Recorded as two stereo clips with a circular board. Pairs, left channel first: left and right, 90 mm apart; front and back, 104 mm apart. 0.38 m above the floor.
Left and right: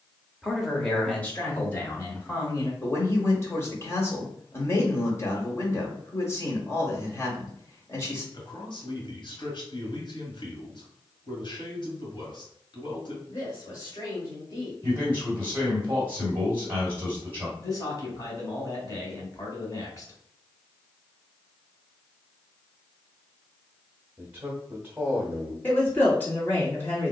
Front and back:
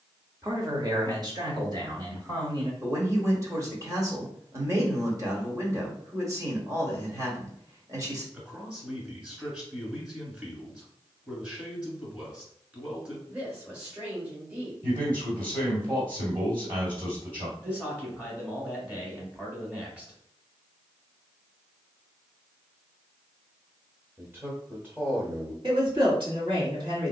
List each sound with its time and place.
0.4 s a man speaking: 170° right, 1.0 m; by 2.7 s 140° left, 1.8 m
2.8 s a man speaking: 135° left, 1.4 m
8.3 s a man speaking: 105° left, 1.9 m
13.3 s a woman speaking: 110° left, 1.3 m
14.8 s a man speaking: 155° right, 1.7 m
17.6 s a man speaking: 110° left, 1.8 m
24.2 s a man speaking: 130° right, 0.9 m
25.6 s a woman speaking: 155° left, 2 m